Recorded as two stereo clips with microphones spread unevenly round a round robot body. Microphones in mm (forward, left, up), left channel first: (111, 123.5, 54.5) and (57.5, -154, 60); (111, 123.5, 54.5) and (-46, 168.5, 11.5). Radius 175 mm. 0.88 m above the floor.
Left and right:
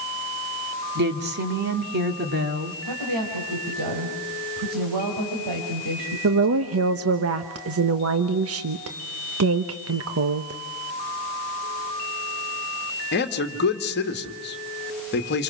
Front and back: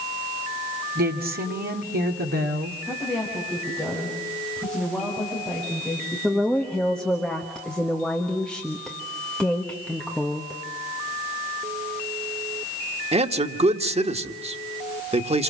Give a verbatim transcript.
Did Simeon hear the bells? The lower hills were wrapped as in a winding sheet, dank and cold. Ants are good citizens. They place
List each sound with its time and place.
0.9 s a woman speaking: 160° right, 1.9 m
2.9 s a woman speaking: 110° right, 4.5 m
6.2 s a woman speaking: 115° right, 1.2 m
13.1 s a man speaking: 130° left, 1.9 m